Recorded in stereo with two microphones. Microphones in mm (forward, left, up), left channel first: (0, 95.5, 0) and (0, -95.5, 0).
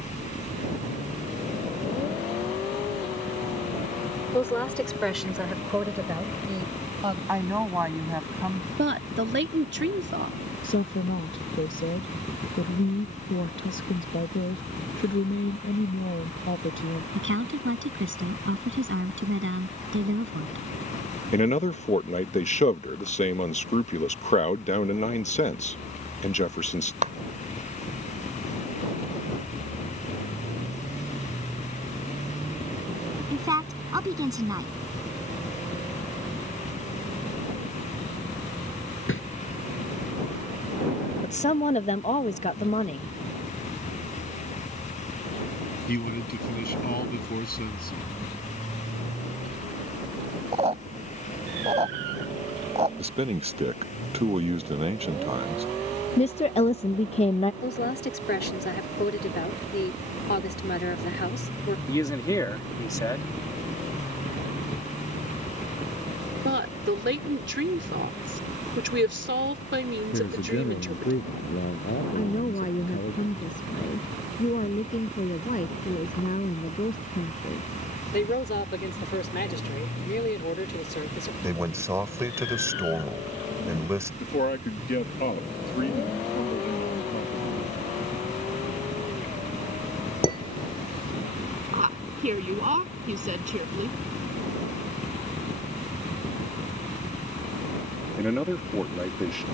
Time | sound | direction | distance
4.3 | a woman speaking | 15° left (ahead or behind) | ?
7.3 | a woman speaking | 10° right (ahead or behind) | ?
8.8 | a woman speaking | 65° right (ahead or behind) | ?
10.6 | a woman speaking | 70° left (ahead or behind) | ?
17.1 | a woman speaking | 75° right (ahead or behind) | ?
21.3 | a man speaking | 35° left (ahead or behind) | ?
27.0 | a clap | 35° right (ahead or behind) | ?
33.3 | a woman speaking | 15° right (ahead or behind) | ?
39.1 | a whoosh | 85° left | ?
41.2 | a woman speaking | 35° left (ahead or behind) | ?
45.9 | a man speaking | 50° left (ahead or behind) | ?
50.5 | a squeak | 30° right (ahead or behind) | ?
53.0 | a man speaking | 30° right (ahead or behind) | ?
56.2 | a woman speaking | 30° left (ahead or behind) | ?
57.6 | a woman speaking | 55° left (ahead or behind) | ?
61.9 | a man speaking | 15° left (ahead or behind) | ?
66.5 | a woman speaking | 65° right (ahead or behind) | ?
70.1 | a man speaking | 80° left | ?
72.2 | a woman speaking | 40° left (ahead or behind) | ?
78.1 | a man speaking | 55° left (ahead or behind) | ?
81.4 | a man speaking | 15° right (ahead or behind) | ?
84.2 | a man speaking | 50° left (ahead or behind) | ?
90.2 | dishes clattering | 25° left (ahead or behind) | ?
91.7 | a woman speaking | 35° right (ahead or behind) | ?
98.2 | a man speaking | centre (ahead or behind) | ?